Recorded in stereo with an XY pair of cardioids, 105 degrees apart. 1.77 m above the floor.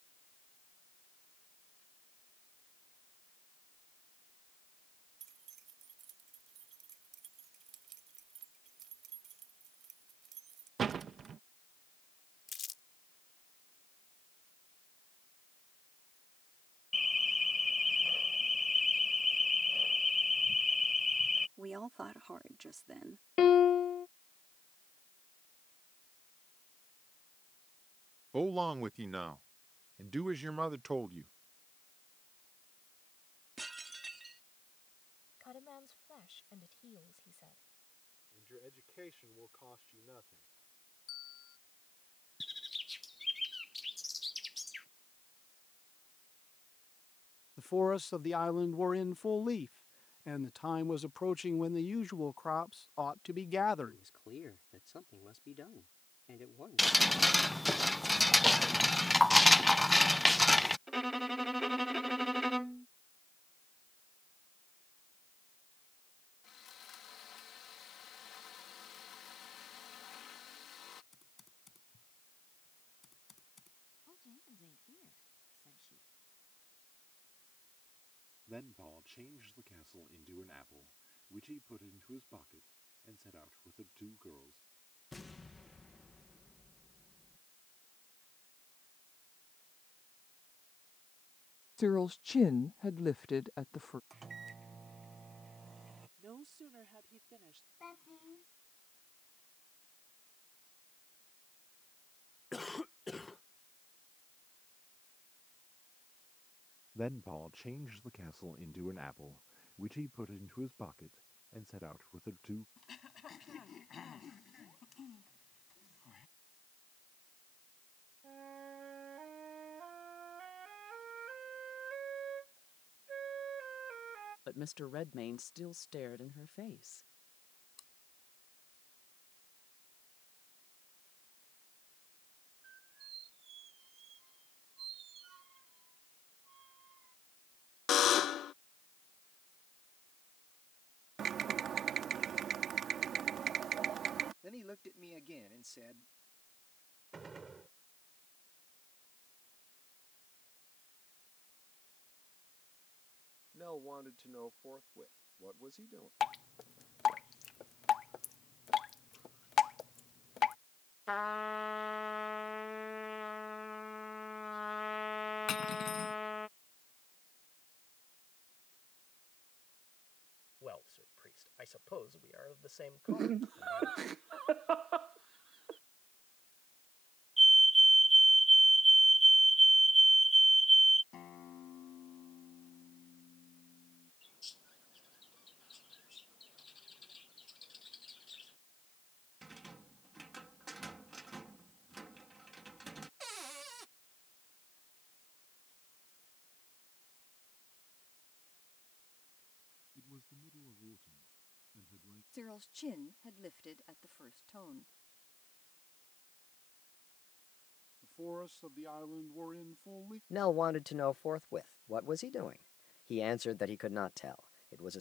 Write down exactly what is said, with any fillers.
We all thought hard just then. Go along with you now, and do as your mother told you. Cut a man's flesh, and it heals, he said. And your education will cost you nothing. The forests of the island were in full leaf, and the time was approaching when the usual crops ought to be gathered. It was clear that something must be done, and at once. Paul Jenkins ain't here, said she. Then Paul changed the castle into an apple, which he put into his pocket, and set out with the two girls. Cyril's chin had lifted at the first. No sooner had he finished. Then Paul changed the castle into an apple, which he put into his pocket, and set out with the two. But Mister Redmayne still stared in her face. Then he looked at me again and said, Nell wanted to know forthwith, what was he doing? Well, Sir Priest, I suppose we are of the same kind. It was the middle of autumn, and had rained. Cyril's chin had lifted at the first tone. The forests of the island were in full leaf. Nell wanted to know forthwith, what was he doing? He answered that he could not tell. It was a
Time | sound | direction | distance
5.2 | keys jangling | 70° right | ?
10.8 | a door slam | 50° right | ?
12.5 | crumpling | 40° left | ?
16.9 | an alarm | 15° left | ?
21.6 | a woman speaking | 30° right | ?
23.4 | a piano | 55° left | ?
28.3 | a man speaking | 20° right | ?
33.6 | dishes clattering | 25° right | ?
35.4 | a woman speaking | 50° left | ?
38.3 | a man speaking | 10° left | ?
41.1 | a bell | 65° left | ?
42.4 | a bird | 10° left | ?
47.6 | a man speaking | 25° left | ?
53.9 | a man speaking | 45° left | ?
56.8 | dripping | 5° left | ?
60.9 | a violin | 10° right | ?
66.4 | sawing | 60° left | ?
71.1 | typing on a keyboard | 30° left | ?
74.1 | a woman speaking | 40° left | ?
78.5 | a man speaking | 15° right | ?
85.1 | an explosion | 15° left | ?
91.8 | a woman speaking | 30° left | ?
94.1 | a microwave | 35° right | ?
96.2 | a woman speaking | 50° right | ?
97.8 | a child speaking | 30° left | ?
102.5 | a cough | 15° left | ?
107.0 | a man speaking | straight ahead | ?
112.8 | throat clearing | 45° left | ?
118.2 | a flute | 50° right | ?
124.5 | a woman speaking | 70° left | ?
127.8 | chewing | 45° left | ?
132.6 | a squeak | 65° right | ?
137.9 | a buzzer | 65° left | ?
141.2 | typing on a keyboard | 60° right | ?
144.4 | a man speaking | straight ahead | ?
147.1 | a gunshot | 35° right | ?
153.5 | a man speaking | 15° right | ?
156.2 | dripping | 50° left | ?
161.1 | a trumpet | 15° left | ?
165.5 | cutlery clinking | 55° left | ?
170.6 | a man speaking | 45° left | ?
173.1 | laughter | 55° right | ?
177.4 | a fire alarm | 20° right | ?
181.1 | a guitar | 60° left | ?
184.2 | a bird | 25° left | ?
189.4 | a rattle | 25° right | ?
193.2 | a cupboard door | 30° right | ?
199.9 | a man speaking | 10° left | ?
202.3 | a woman speaking | 25° left | ?
208.0 | a man speaking | 5° right | ?
210.3 | a man speaking | 60° left | ?